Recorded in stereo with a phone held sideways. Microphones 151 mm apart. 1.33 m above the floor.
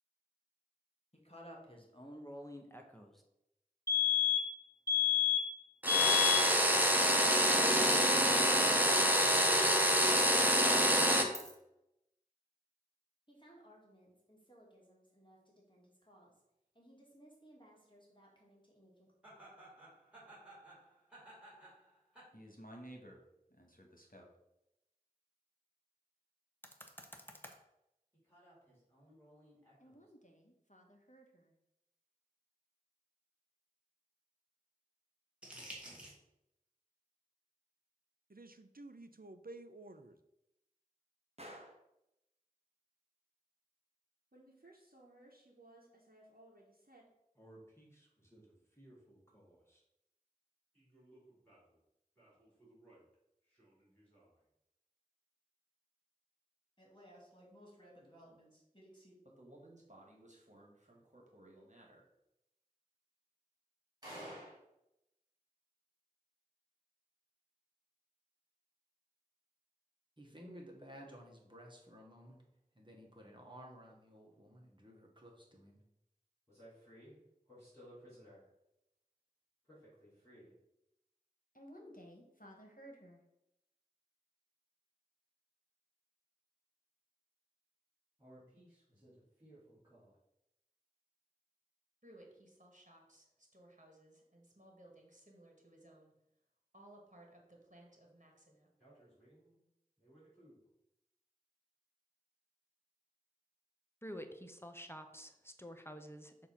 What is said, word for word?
He caught up his own rolling echoes. He found arguments and syllogisms enough to defend his cause, and he dismissed the ambassadors without coming to any conclusion. He is my neighbor, answered the scout. He caught up his own rolling echoes. And one day, Father heard her. It is your duty to obey orders. When we first saw her, she was, as I have already said, our peace was at a fearful cost. Eager look of battle, battle for the right, shone in his eye. At last, like most rapid developments, it exceeded. But the woman's body was formed from corporeal matter. He fingered the badge on his breast for a moment, and then he put an arm around the old woman and drew her close to him. Was I free, or still a prisoner? Perfectly free. And one day, Father heard her. Our peace was at a fearful cost. Through it he saw shops, storehouses, and small buildings similar to his own, all a part of the plant of Maxina. Counters, Wayne. They were the clue. Through it he saw shops, storehouses,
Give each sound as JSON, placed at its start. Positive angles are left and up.
{"t": 1.1, "sound": "a man speaking", "side_deg": 45, "distance_m": 1.6}
{"t": 3.9, "sound": "a fire alarm", "side_deg": 25, "distance_m": 1.3}
{"t": 5.8, "sound": "a drill", "side_deg": -10, "distance_m": 0.7}
{"t": 11.3, "sound": "a dropped coin", "side_deg": -20, "distance_m": 0.8}
{"t": 13.3, "sound": "a woman speaking", "side_deg": 30, "distance_m": 1.5}
{"t": 19.2, "sound": "laughter", "side_deg": -10, "distance_m": 3.0}
{"t": 22.3, "sound": "a man speaking", "side_deg": 70, "distance_m": 1.2}
{"t": 26.6, "sound": "typing on a keyboard", "side_deg": 15, "distance_m": 0.7}
{"t": 28.1, "sound": "a man speaking", "side_deg": 15, "distance_m": 3.0}
{"t": 29.8, "sound": "a woman speaking", "side_deg": 55, "distance_m": 0.9}
{"t": 35.4, "sound": "crumpling", "side_deg": -10, "distance_m": 1.6}
{"t": 38.3, "sound": "a man speaking", "side_deg": -75, "distance_m": 0.5}
{"t": 41.4, "sound": "a gunshot", "side_deg": -45, "distance_m": 0.8}
{"t": 44.3, "sound": "a woman speaking", "side_deg": -75, "distance_m": 1.0}
{"t": 47.4, "sound": "a man speaking", "side_deg": 15, "distance_m": 1.8}
{"t": 50.7, "sound": "a man speaking", "side_deg": 10, "distance_m": 3.5}
{"t": 56.8, "sound": "a man speaking", "side_deg": 30, "distance_m": 2.5}
{"t": 59.2, "sound": "a man speaking", "side_deg": -55, "distance_m": 1.4}
{"t": 64.0, "sound": "a gunshot", "side_deg": -25, "distance_m": 2.5}
{"t": 70.2, "sound": "a man speaking", "side_deg": -30, "distance_m": 1.3}
{"t": 76.5, "sound": "a man speaking", "side_deg": 20, "distance_m": 3.5}
{"t": 81.5, "sound": "a woman speaking", "side_deg": 65, "distance_m": 1.3}
{"t": 88.2, "sound": "a man speaking", "side_deg": -20, "distance_m": 2.5}
{"t": 92.0, "sound": "a woman speaking", "side_deg": -55, "distance_m": 1.4}
{"t": 98.8, "sound": "a man speaking", "side_deg": 5, "distance_m": 3.0}
{"t": 104.0, "sound": "a woman speaking", "side_deg": 15, "distance_m": 0.6}